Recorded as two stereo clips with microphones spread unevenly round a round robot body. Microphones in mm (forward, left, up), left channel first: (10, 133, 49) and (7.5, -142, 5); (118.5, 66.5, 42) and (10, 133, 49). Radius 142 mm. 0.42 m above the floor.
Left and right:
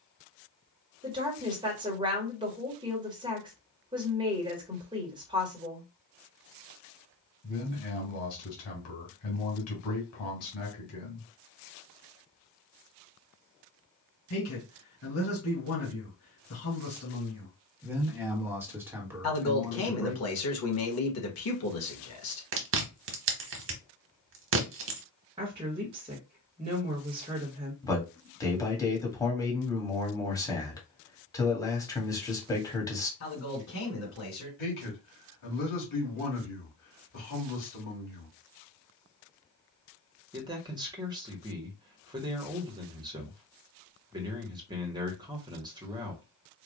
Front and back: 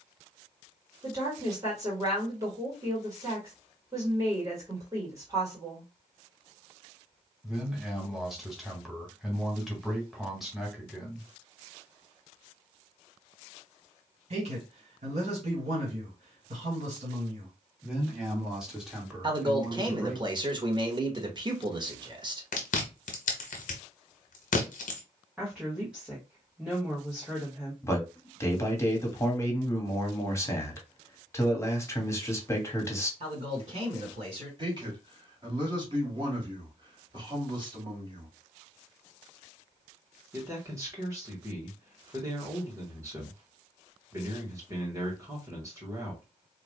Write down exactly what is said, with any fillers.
The darkness that surrounded the whole field of sex was made as complete as possible. Then Am lost his temper and wanted to break Pon's neck again. Take it, and let us be one of you, the humblest among you. Then Am lost his temper. How the gold came in the placers we may leave to the pupil to suggest. After Leipsic, no more was heard of him. But day by day the poor maiden grew more and more sad, till at last her mistress begged her to... How the gold came in the placer. Take it, and let us be one of you, the humblest among you. Yet that can scarcely be, for they are older than himself. Veneering has been in their confidence throughout,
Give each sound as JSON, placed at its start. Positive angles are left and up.
{"t": 1.0, "sound": "a woman speaking", "azimuth_deg": -150, "distance_m": 1.5}
{"t": 7.4, "sound": "a man speaking", "azimuth_deg": 60, "distance_m": 1.7}
{"t": 14.3, "sound": "a man speaking", "azimuth_deg": 125, "distance_m": 2.0}
{"t": 17.8, "sound": "a man speaking", "azimuth_deg": -125, "distance_m": 1.3}
{"t": 19.2, "sound": "a man speaking", "azimuth_deg": 105, "distance_m": 1.3}
{"t": 22.5, "sound": "chewing", "azimuth_deg": -45, "distance_m": 0.9}
{"t": 25.4, "sound": "a woman speaking", "azimuth_deg": -130, "distance_m": 1.2}
{"t": 27.8, "sound": "a man speaking", "azimuth_deg": 5, "distance_m": 1.4}
{"t": 33.2, "sound": "a man speaking", "azimuth_deg": 125, "distance_m": 2.0}
{"t": 34.6, "sound": "a man speaking", "azimuth_deg": 100, "distance_m": 2.5}
{"t": 40.3, "sound": "a man speaking", "azimuth_deg": -150, "distance_m": 1.1}